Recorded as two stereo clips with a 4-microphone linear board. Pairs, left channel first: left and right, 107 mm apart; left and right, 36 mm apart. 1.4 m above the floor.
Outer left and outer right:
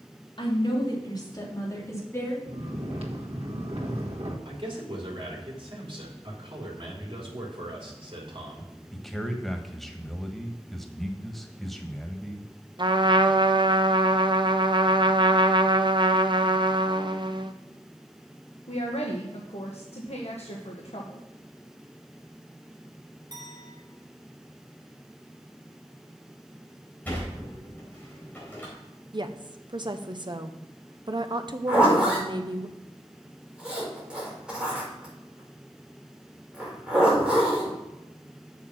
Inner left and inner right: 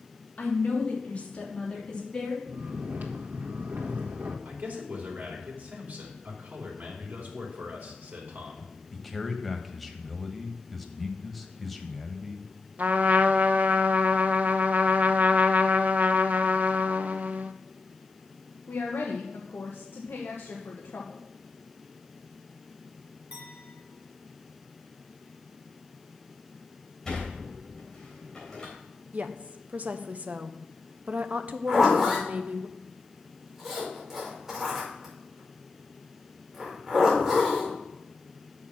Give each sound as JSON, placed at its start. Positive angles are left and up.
{"t": 0.4, "sound": "a woman speaking", "side_deg": 50, "distance_m": 3.0}
{"t": 2.5, "sound": "snoring", "side_deg": -70, "distance_m": 1.6}
{"t": 4.5, "sound": "a man speaking", "side_deg": -50, "distance_m": 3.0}
{"t": 8.9, "sound": "a man speaking", "side_deg": 0, "distance_m": 1.3}
{"t": 12.8, "sound": "a trumpet", "side_deg": -45, "distance_m": 0.6}
{"t": 18.7, "sound": "a woman speaking", "side_deg": 80, "distance_m": 1.2}
{"t": 23.3, "sound": "a clink", "side_deg": -35, "distance_m": 4.5}
{"t": 27.1, "sound": "a sliding door", "side_deg": 15, "distance_m": 3.5}
{"t": 29.1, "sound": "a woman speaking", "side_deg": -45, "distance_m": 0.8}
{"t": 31.7, "sound": "a zipper", "side_deg": -10, "distance_m": 5.0}